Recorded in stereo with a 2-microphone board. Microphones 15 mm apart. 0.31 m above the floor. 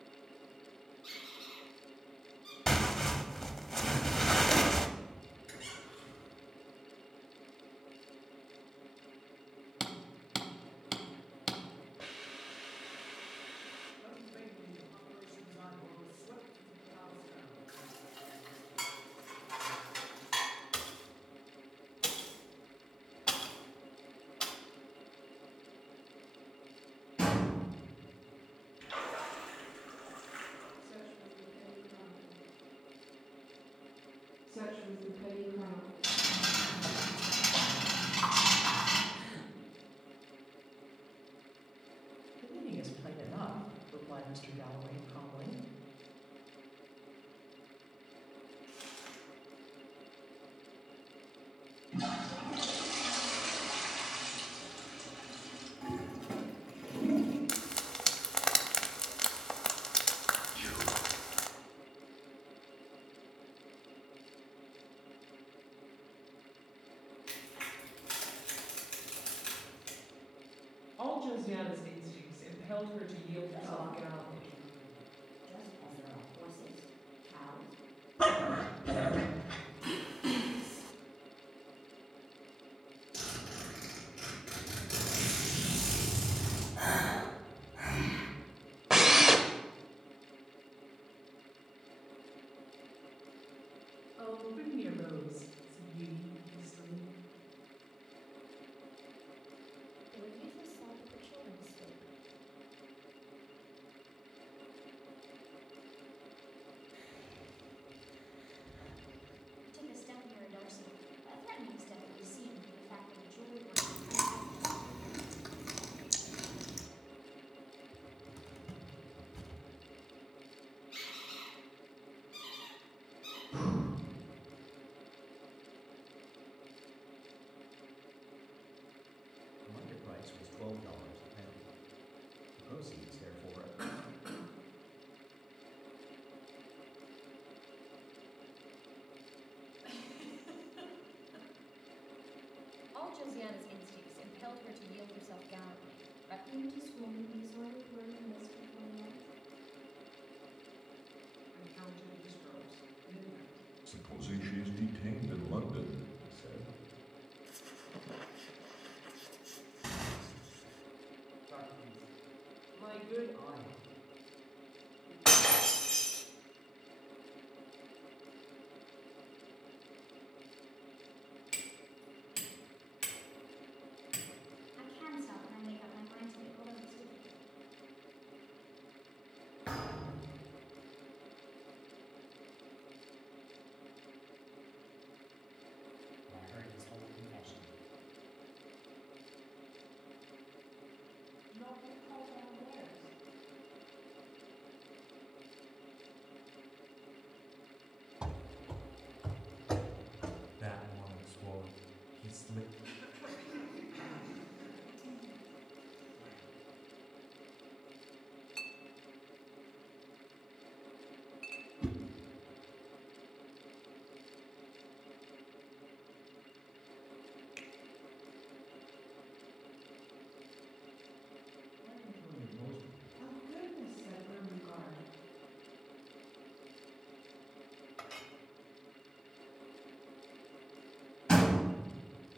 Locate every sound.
1.0 s a squeak: 25° left (ahead or behind), 4.5 m
2.7 s tearing paper: 25° left (ahead or behind), 0.5 m
5.5 s a squeak: 25° left (ahead or behind), 3.5 m
9.8 s hammering: 5° left (ahead or behind), 0.6 m
12.0 s a hiss: 5° left (ahead or behind), 1.5 m
14.0 s a man speaking: 15° left (ahead or behind), 3.5 m
17.7 s dishes clattering: 25° left (ahead or behind), 1.6 m
20.7 s a pop: 45° left (ahead or behind), 0.9 m
27.2 s a door slam: 65° left (ahead or behind), 4 m
28.8 s a splash: 65° left (ahead or behind), 2.5 m
30.8 s a woman speaking: 10° right (ahead or behind), 3.5 m
34.5 s a woman speaking: 60° left (ahead or behind), 2.5 m
36.0 s dripping: 40° left (ahead or behind), 1.8 m
39.1 s a gasp: 25° right (ahead or behind), 1.6 m
42.4 s a woman speaking: 25° left (ahead or behind), 1.2 m
48.7 s crumpling: 50° left (ahead or behind), 2.5 m
51.9 s a toilet flushing: 5° left (ahead or behind), 1.9 m
55.8 s a toilet flushing: 15° right (ahead or behind), 1.7 m
57.5 s frying: 40° left (ahead or behind), 0.5 m
60.5 s whispering: 55° left (ahead or behind), 1.6 m
67.3 s a crack: 65° left (ahead or behind), 3 m
71.0 s a woman speaking: 25° left (ahead or behind), 1.2 m
73.5 s a woman speaking: 70° left (ahead or behind), 3.5 m
78.2 s a dog barking: 65° left (ahead or behind), 1.5 m
79.8 s throat clearing: centre (ahead or behind), 0.6 m
83.1 s a zipper: 20° left (ahead or behind), 4.5 m
86.8 s a gasp: 25° left (ahead or behind), 2 m
88.9 s a drill: 20° right (ahead or behind), 0.9 m
94.2 s a woman speaking: 20° left (ahead or behind), 3.5 m
100.1 s a woman speaking: 5° left (ahead or behind), 1.1 m
106.9 s whispering: 35° left (ahead or behind), 4.5 m
109.7 s a woman speaking: 45° left (ahead or behind), 1.9 m
113.8 s chewing: 5° right (ahead or behind), 0.7 m
117.9 s a cupboard door: 10° left (ahead or behind), 0.9 m
120.9 s a squeak: 80° left, 4 m
123.5 s breathing: 10° left (ahead or behind), 2.5 m
129.7 s a man speaking: 20° left (ahead or behind), 1.0 m
133.8 s a cough: 5° left (ahead or behind), 3.5 m
139.8 s a giggle: 20° left (ahead or behind), 2 m
142.9 s a woman speaking: 20° right (ahead or behind), 1.1 m
146.5 s a woman speaking: 20° left (ahead or behind), 3 m
151.5 s a woman speaking: 50° left (ahead or behind), 2.5 m
153.9 s a man speaking: 30° left (ahead or behind), 1.2 m
157.5 s a squeak: 10° right (ahead or behind), 0.7 m
159.8 s tearing paper: 10° right (ahead or behind), 1.0 m
161.5 s a man speaking: centre (ahead or behind), 1.0 m
165.2 s breaking glass: 35° left (ahead or behind), 0.7 m
171.5 s hammering: 30° left (ahead or behind), 1.9 m
174.8 s a woman speaking: 60° left (ahead or behind), 2.5 m
179.7 s a thud: 70° left (ahead or behind), 2.5 m
186.3 s a man speaking: 30° left (ahead or behind), 1.7 m
191.5 s a woman speaking: 75° left (ahead or behind), 3.5 m
198.2 s running footsteps: 45° right (ahead or behind), 0.6 m; by 200.4 s 50° left (ahead or behind), 1.1 m
200.6 s a man speaking: 20° right (ahead or behind), 1.0 m
202.7 s throat clearing: 55° left (ahead or behind), 2.5 m
208.6 s a clink: 35° left (ahead or behind), 0.7 m
211.8 s a whoosh: 55° right (ahead or behind), 0.8 m
217.6 s a finger snap: 20° right (ahead or behind), 0.9 m
221.8 s a man speaking: 65° left (ahead or behind), 4.5 m
223.2 s a woman speaking: 50° left (ahead or behind), 2 m
228.0 s a clink: 25° left (ahead or behind), 0.8 m
231.3 s a door slam: 55° left (ahead or behind), 1.4 m